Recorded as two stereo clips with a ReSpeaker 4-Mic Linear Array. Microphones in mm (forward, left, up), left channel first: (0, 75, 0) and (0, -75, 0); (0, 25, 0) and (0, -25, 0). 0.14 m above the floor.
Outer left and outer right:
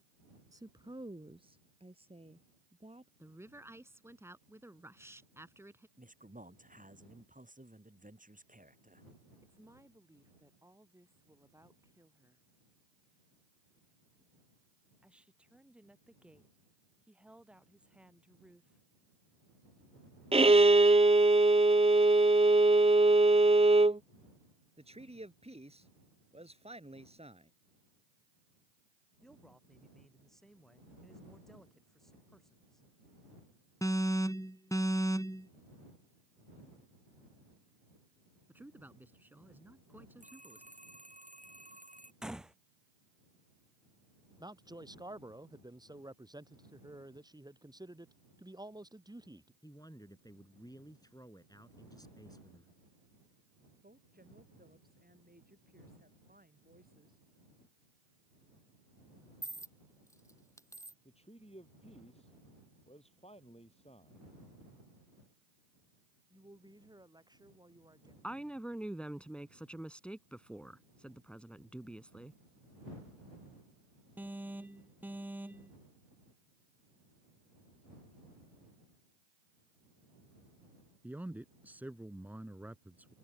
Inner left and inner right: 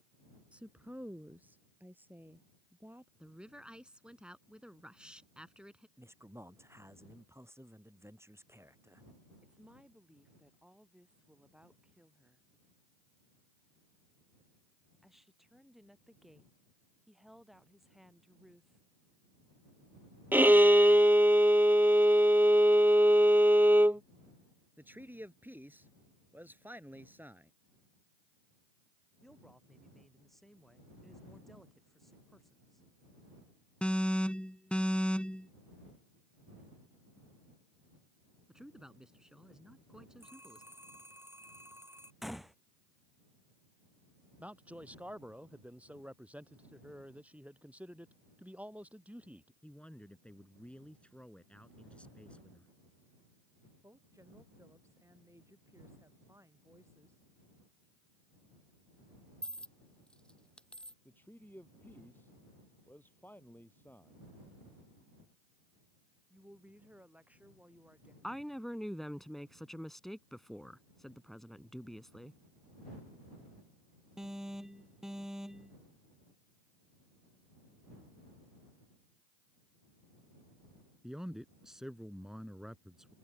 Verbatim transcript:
Suppose, I say, that the river ice went out with a rush after it had... Miss Grammont has an impulsive and adventurous character. It's my belief that all this will about kill her. As she turned in at the gate, he held out his hand to Ruth. The Treaty of Peace was finally signed. Veal broth may be made in the same way and is more delicate for sick persons. The truth about Mister Shaw is not quite so simple as that. Mountjoy Scarborough had been so represented to her that she had considered it to be almost a duty. He wondered if they would really throw it out into space with him. Both General Phillips and Major Pierce have fine voices. The Treaty of Peace was finally signed. You will read her a lecture while you are again... I never knew them to make such a mistake before, said the president dubiously. Beyond it, several minor rapids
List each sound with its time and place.
0.5 s a woman speaking: 25° right (ahead or behind); by 3.1 s 45° right (ahead or behind)
3.2 s a woman speaking: 20° right (ahead or behind)
6.0 s a man speaking: 65° right (ahead or behind)
9.4 s a woman speaking: 20° right (ahead or behind)
15.0 s a woman speaking: 5° right (ahead or behind)
20.3 s a violin: 45° right (ahead or behind)
24.8 s a man speaking: 45° right (ahead or behind)
29.2 s a man speaking: 5° left (ahead or behind)
33.8 s an alarm: 25° left (ahead or behind)
38.5 s a man speaking: 10° right (ahead or behind)
40.2 s a phone ringing: 60° right (ahead or behind)
42.2 s a gunshot: 5° right (ahead or behind)
44.4 s a man speaking: 30° right (ahead or behind)
49.6 s a man speaking: 25° left (ahead or behind)
53.8 s a woman speaking: 85° right
59.4 s a dropped coin: 20° left (ahead or behind)
61.0 s a man speaking: 45° left (ahead or behind)
66.3 s a woman speaking: 30° right (ahead or behind)
68.2 s a woman speaking: 5° left (ahead or behind)
74.2 s an alarm: 10° right (ahead or behind)
81.0 s a man speaking: 10° right (ahead or behind)